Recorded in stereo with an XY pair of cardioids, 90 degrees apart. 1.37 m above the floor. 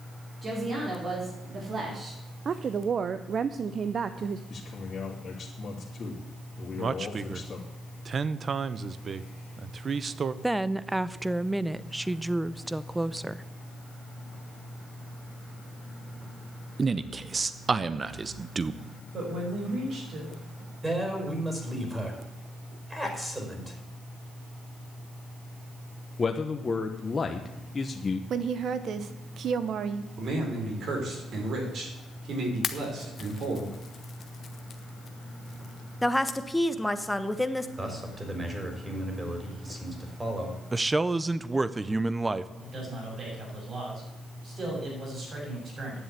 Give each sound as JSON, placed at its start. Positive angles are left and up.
{"t": 0.4, "sound": "a woman speaking", "azimuth_deg": -50, "distance_m": 4.0}
{"t": 2.5, "sound": "a woman speaking", "azimuth_deg": -50, "distance_m": 0.6}
{"t": 4.5, "sound": "a man speaking", "azimuth_deg": 45, "distance_m": 3.0}
{"t": 6.8, "sound": "a man speaking", "azimuth_deg": -45, "distance_m": 0.8}
{"t": 10.4, "sound": "a woman speaking", "azimuth_deg": -10, "distance_m": 0.6}
{"t": 16.8, "sound": "a man speaking", "azimuth_deg": -35, "distance_m": 0.8}
{"t": 19.1, "sound": "a woman speaking", "azimuth_deg": -65, "distance_m": 5.5}
{"t": 20.8, "sound": "a man speaking", "azimuth_deg": -20, "distance_m": 4.0}
{"t": 26.2, "sound": "a man speaking", "azimuth_deg": 35, "distance_m": 1.1}
{"t": 28.3, "sound": "a woman speaking", "azimuth_deg": -70, "distance_m": 1.1}
{"t": 30.2, "sound": "a man speaking", "azimuth_deg": -65, "distance_m": 5.5}
{"t": 32.6, "sound": "a pop", "azimuth_deg": 55, "distance_m": 1.2}
{"t": 36.0, "sound": "a woman speaking", "azimuth_deg": 5, "distance_m": 1.1}
{"t": 37.8, "sound": "a man speaking", "azimuth_deg": -25, "distance_m": 4.5}
{"t": 40.7, "sound": "a man speaking", "azimuth_deg": -20, "distance_m": 0.8}
{"t": 42.6, "sound": "a man speaking", "azimuth_deg": -50, "distance_m": 7.0}